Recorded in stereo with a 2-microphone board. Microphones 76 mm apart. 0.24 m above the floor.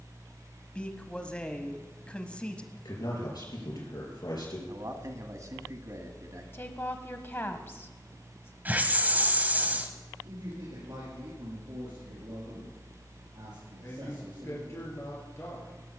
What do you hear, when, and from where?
0.8 s a man speaking: 15° left (ahead or behind), 1.1 m
2.8 s a man speaking: 65° left (ahead or behind), 5 m
4.7 s a man speaking: 45° right (ahead or behind), 1.7 m
6.5 s a woman speaking: 30° left (ahead or behind), 1.2 m
8.7 s a hiss: 25° right (ahead or behind), 1.2 m
10.2 s a man speaking: 65° right (ahead or behind), 6 m
13.8 s a man speaking: 40° left (ahead or behind), 4.5 m